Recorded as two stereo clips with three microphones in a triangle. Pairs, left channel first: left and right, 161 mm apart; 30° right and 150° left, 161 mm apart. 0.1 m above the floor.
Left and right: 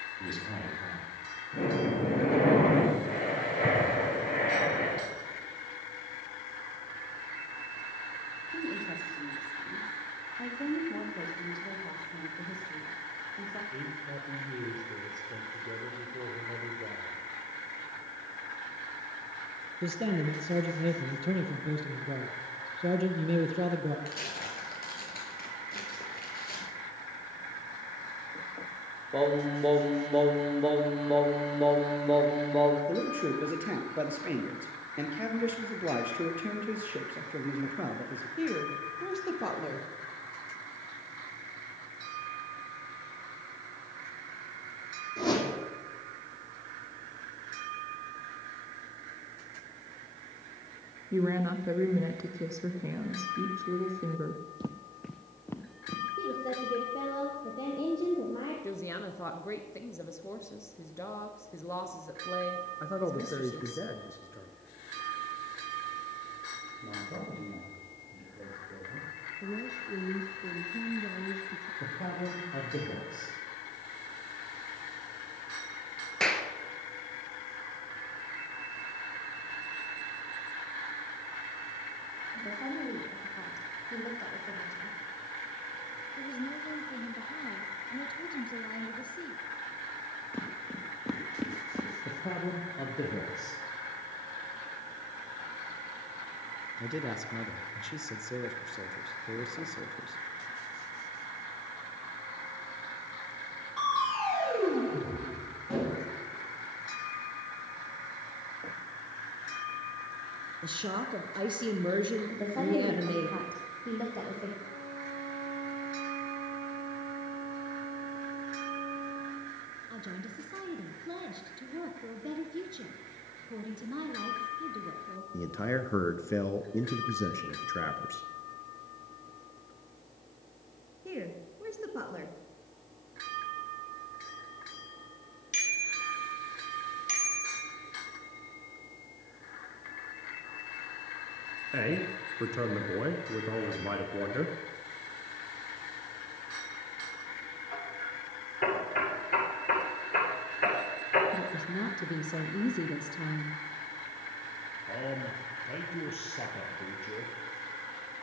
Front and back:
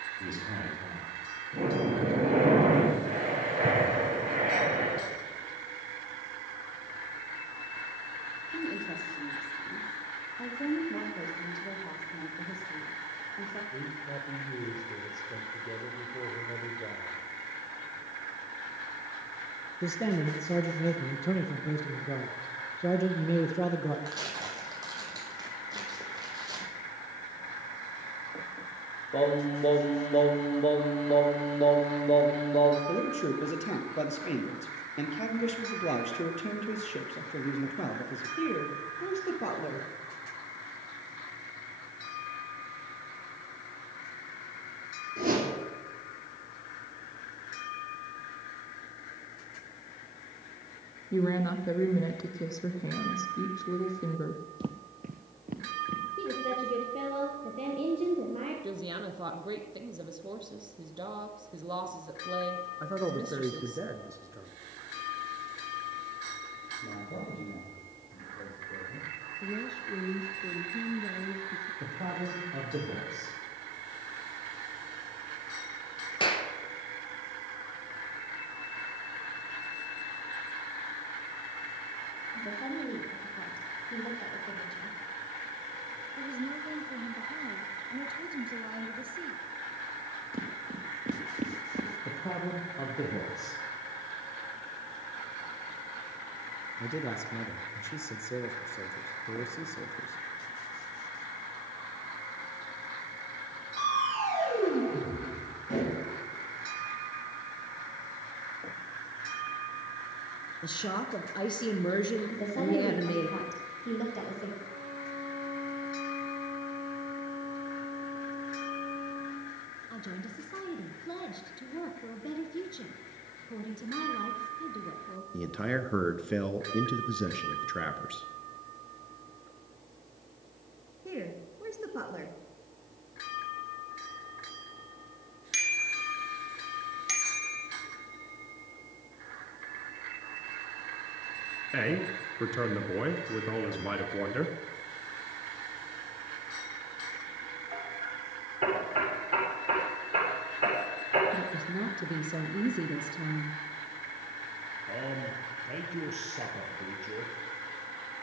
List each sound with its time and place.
0.2 s a man speaking: 140° left, 4.5 m
1.5 s breathing: 115° left, 7 m
8.5 s a woman speaking: 30° left, 4 m
13.7 s a man speaking: 90° right, 2.5 m
19.8 s a man speaking: 90° right, 1.4 m
24.1 s tearing paper: 85° left, 3.5 m
29.1 s singing: 5° right, 2.5 m
32.9 s a man speaking: 15° right, 2 m
38.4 s a woman speaking: 5° right, 3 m
45.2 s a whoosh: 150° left, 4 m
51.1 s a woman speaking: 50° right, 1.2 m
54.6 s footsteps: 150° right, 0.5 m; by 56.0 s 155° left, 1.5 m
56.2 s a woman speaking: 140° left, 2 m
58.6 s a woman speaking: 140° left, 1.5 m
62.8 s a man speaking: 125° left, 1.1 m
66.8 s a man speaking: 50° right, 9.5 m
69.4 s a woman speaking: 50° left, 1.3 m
71.8 s a man speaking: 115° left, 4.5 m
76.2 s a clap: 5° left, 1.8 m
82.3 s a woman speaking: 20° left, 3.5 m
86.2 s a woman speaking: 125° left, 1.4 m
90.3 s footsteps: 165° left, 1.8 m; by 91.9 s 165° right, 1.5 m
92.0 s a man speaking: 30° left, 2.5 m
96.8 s a man speaking: 10° right, 1.3 m
103.8 s crushing: straight ahead, 8 m
110.6 s a woman speaking: 60° right, 1.4 m
112.3 s a woman speaking: 10° left, 4.5 m
114.6 s a violin: 100° left, 2.5 m
119.9 s a woman speaking: 60° right, 1.8 m
125.3 s a man speaking: 50° left, 1.1 m
131.1 s a woman speaking: 150° right, 1.7 m
135.5 s a bicycle bell: 60° left, 2.5 m
141.7 s a man speaking: 120° right, 1.2 m
147.7 s hammering: 105° left, 9 m
151.3 s a woman speaking: 125° left, 1.6 m
154.9 s a man speaking: 125° left, 2.5 m